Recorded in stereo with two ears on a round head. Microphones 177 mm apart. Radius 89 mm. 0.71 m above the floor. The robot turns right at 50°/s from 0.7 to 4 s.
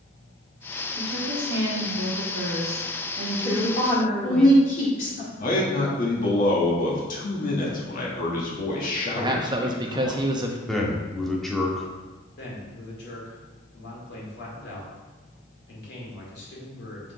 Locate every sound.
1.0 s a woman speaking: 145° right, 1.3 m; by 4.5 s 5° left, 1.3 m
3.5 s a woman speaking: 20° left (ahead or behind), 2 m; by 5.3 s 45° left (ahead or behind), 2 m
5.4 s a man speaking: 45° left (ahead or behind), 1.6 m
9.2 s a man speaking: 25° right (ahead or behind), 0.7 m
10.7 s a man speaking: centre (ahead or behind), 1.3 m
12.4 s a man speaking: 60° left (ahead or behind), 2.5 m